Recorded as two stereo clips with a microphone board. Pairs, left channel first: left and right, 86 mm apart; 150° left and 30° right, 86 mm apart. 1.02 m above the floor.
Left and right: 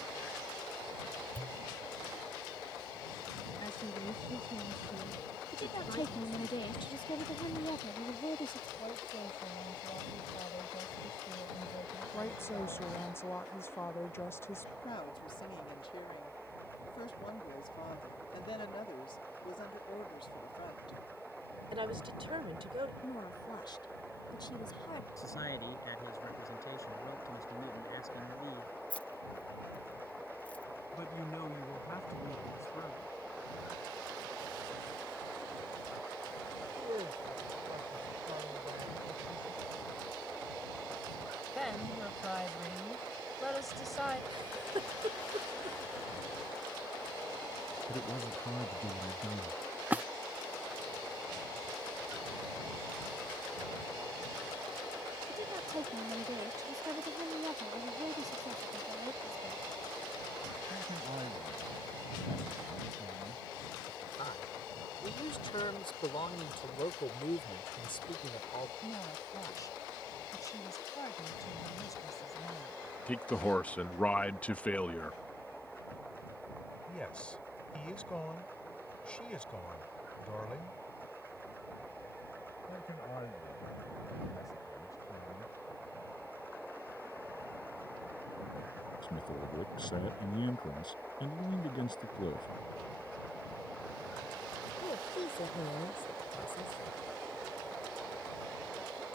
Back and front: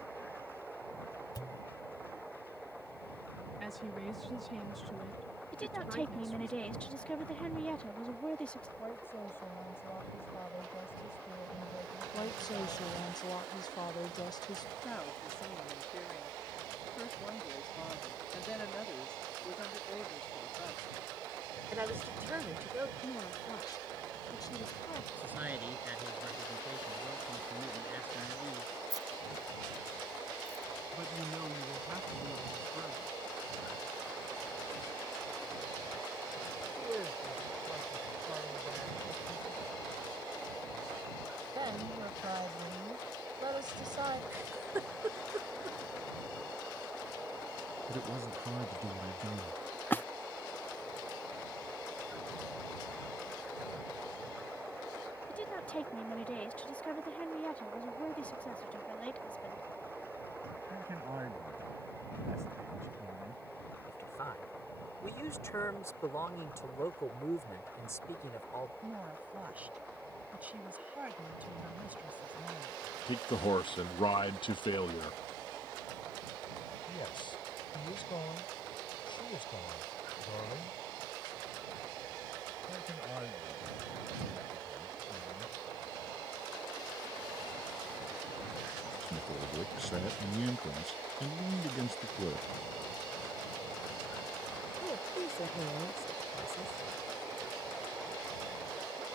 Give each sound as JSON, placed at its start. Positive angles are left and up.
{"t": 1.4, "sound": "a pop", "azimuth_deg": 150}
{"t": 3.6, "sound": "a woman speaking", "azimuth_deg": 60}
{"t": 5.5, "sound": "a woman speaking", "azimuth_deg": 75}
{"t": 8.8, "sound": "a woman speaking", "azimuth_deg": 85}
{"t": 12.1, "sound": "a woman speaking", "azimuth_deg": 145}
{"t": 14.8, "sound": "a woman speaking", "azimuth_deg": 70}
{"t": 21.7, "sound": "a woman speaking", "azimuth_deg": -95}
{"t": 23.0, "sound": "a woman speaking", "azimuth_deg": 115}
{"t": 25.2, "sound": "a man speaking", "azimuth_deg": 40}
{"t": 28.9, "sound": "keys jangling", "azimuth_deg": 15}
{"t": 30.9, "sound": "a woman speaking", "azimuth_deg": 35}
{"t": 36.8, "sound": "a woman speaking", "azimuth_deg": -110}
{"t": 41.5, "sound": "a woman speaking", "azimuth_deg": 0}
{"t": 44.3, "sound": "a giggle", "azimuth_deg": -90}
{"t": 47.9, "sound": "a man speaking", "azimuth_deg": 30}
{"t": 49.9, "sound": "a splash", "azimuth_deg": -155}
{"t": 55.3, "sound": "a woman speaking", "azimuth_deg": -135}
{"t": 60.7, "sound": "a man speaking", "azimuth_deg": -85}
{"t": 63.9, "sound": "a man speaking", "azimuth_deg": 95}
{"t": 68.8, "sound": "a woman speaking", "azimuth_deg": 40}
{"t": 73.1, "sound": "a man speaking", "azimuth_deg": 165}
{"t": 76.9, "sound": "a man speaking", "azimuth_deg": 165}
{"t": 82.7, "sound": "a man speaking", "azimuth_deg": 45}
{"t": 89.0, "sound": "a man speaking", "azimuth_deg": 60}
{"t": 94.8, "sound": "a woman speaking", "azimuth_deg": 100}